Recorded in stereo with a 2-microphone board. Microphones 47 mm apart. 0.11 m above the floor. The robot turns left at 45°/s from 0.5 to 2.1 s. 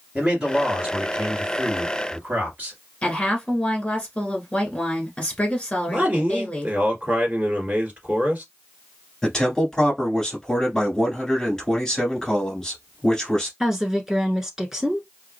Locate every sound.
0.1 s a man speaking: 30° right, 2 m; by 2.8 s 100° right, 2 m
3.0 s a woman speaking: 25° left (ahead or behind), 1.5 m
5.9 s a man speaking: 40° right (ahead or behind), 2 m
9.2 s a man speaking: 15° left (ahead or behind), 1.5 m
13.6 s a woman speaking: 10° right (ahead or behind), 1.1 m